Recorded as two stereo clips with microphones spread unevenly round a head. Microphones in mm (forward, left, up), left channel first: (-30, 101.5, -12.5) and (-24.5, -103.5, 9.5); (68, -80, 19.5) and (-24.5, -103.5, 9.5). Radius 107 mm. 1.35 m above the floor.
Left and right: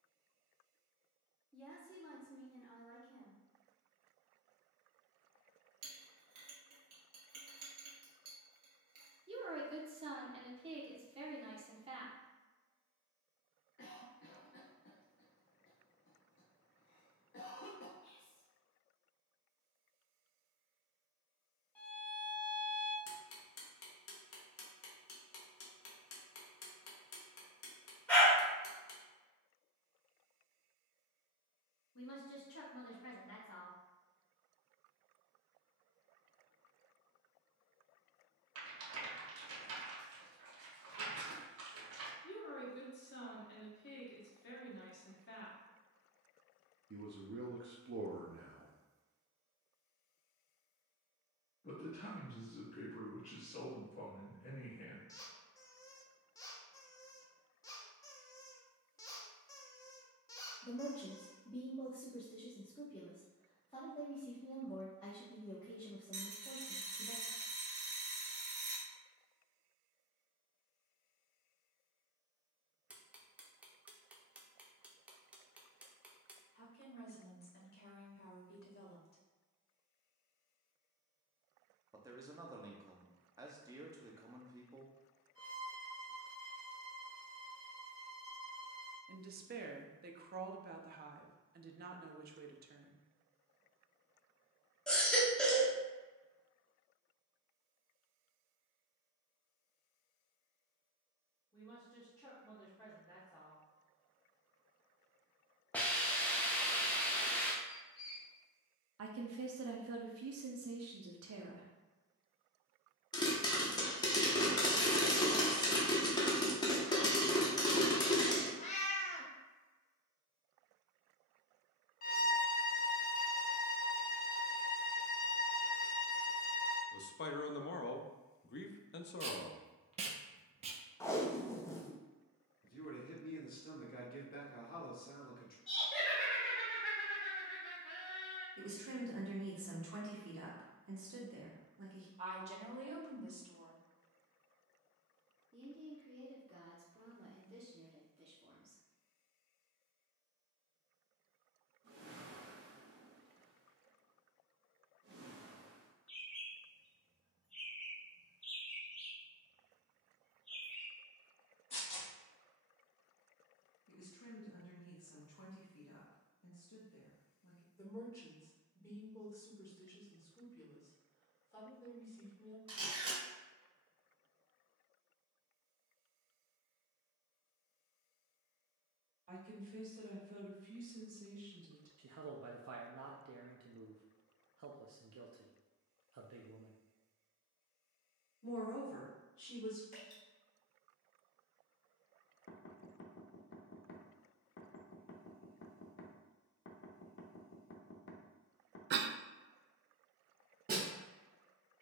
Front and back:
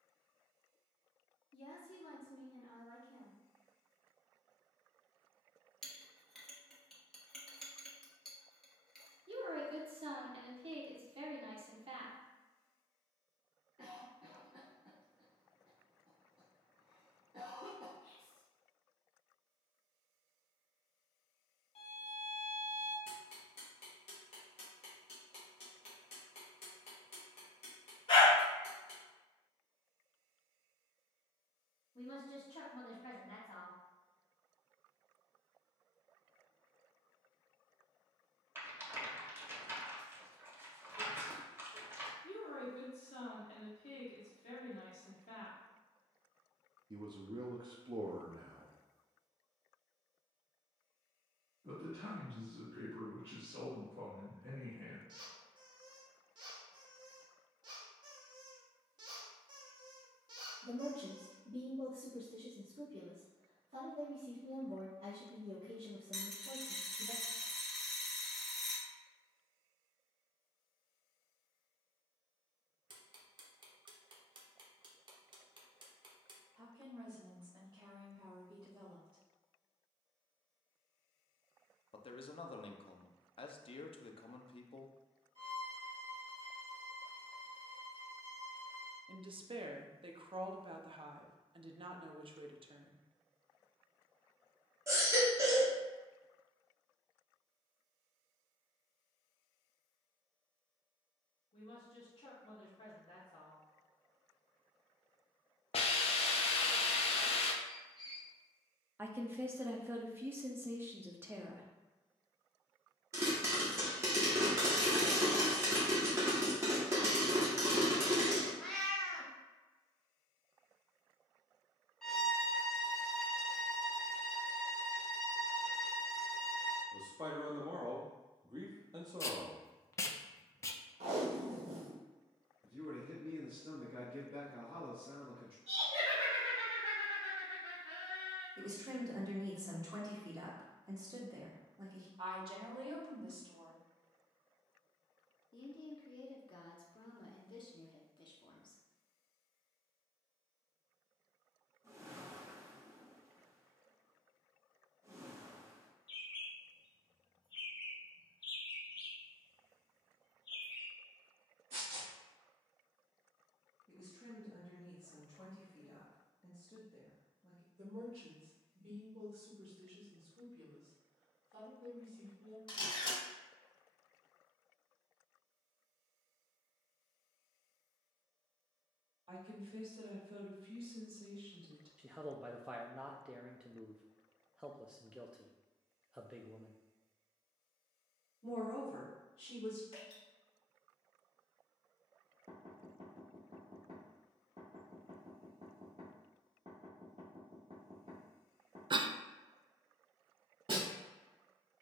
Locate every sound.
1.5 s a woman speaking: 10° left, 1.0 m; by 3.4 s 30° left, 2 m
5.8 s a clink: 70° right, 1.6 m
9.3 s a woman speaking: 155° right, 1.0 m
13.8 s a cough: 130° left, 0.9 m
18.0 s whispering: 35° left, 1.5 m
21.8 s a violin: 5° left, 0.8 m
23.1 s ticking: 60° left, 1.0 m
28.1 s a dog barking: 5° left, 1.7 m
31.9 s a woman speaking: 60° left, 1.5 m
38.5 s a rattle: 100° right, 1.8 m
42.2 s a woman speaking: 45° left, 1.2 m
46.9 s a man speaking: 130° right, 0.6 m
51.6 s a man speaking: 145° left, 1.6 m
55.1 s a squeak: 165° left, 0.9 m
60.6 s a woman speaking: 160° left, 1.2 m
66.1 s a dropped coin: 65° right, 1.2 m
72.9 s ticking: 175° right, 0.8 m
76.5 s a woman speaking: 135° left, 1.8 m
81.9 s a man speaking: 10° right, 0.6 m
85.3 s a violin: 155° right, 2.0 m
89.1 s a woman speaking: 135° right, 0.7 m
94.9 s a baby crying: 175° right, 0.9 m
101.5 s a woman speaking: 20° left, 1.1 m
105.7 s a hiss: 5° left, 0.6 m
107.6 s a squeak: 100° left, 2 m
109.0 s a woman speaking: 100° right, 0.7 m
113.1 s a pop: 150° left, 0.9 m
118.6 s a cat meowing: 85° left, 0.6 m
122.0 s a violin: 85° left, 0.8 m
126.9 s a man speaking: 130° left, 0.6 m
129.2 s tape being pulled: 35° right, 0.6 m
131.0 s tape being pulled: 170° left, 0.6 m
132.6 s a man speaking: 135° left, 1.5 m
135.7 s laughter: straight behind, 1.4 m
138.6 s a woman speaking: 115° right, 1.3 m
142.2 s a woman speaking: 150° right, 1.6 m
145.5 s a woman speaking: 25° right, 0.8 m
151.8 s a whoosh: 105° right, 1.2 m
156.1 s a bird: straight ahead, 0.9 m
161.7 s tearing paper: 155° left, 1.9 m
163.9 s a woman speaking: 95° left, 1.0 m
167.7 s a woman speaking: 165° left, 1.8 m
172.7 s a camera shutter: 20° right, 1.6 m
179.3 s a woman speaking: 140° right, 1.8 m
182.0 s a man speaking: 85° right, 0.5 m
188.4 s a woman speaking: 60° left, 1.7 m
189.9 s dripping: 35° left, 1.7 m
192.5 s knocking: 130° left, 0.7 m
198.9 s a cough: 125° right, 0.5 m
200.7 s a snare drum: 135° right, 1.8 m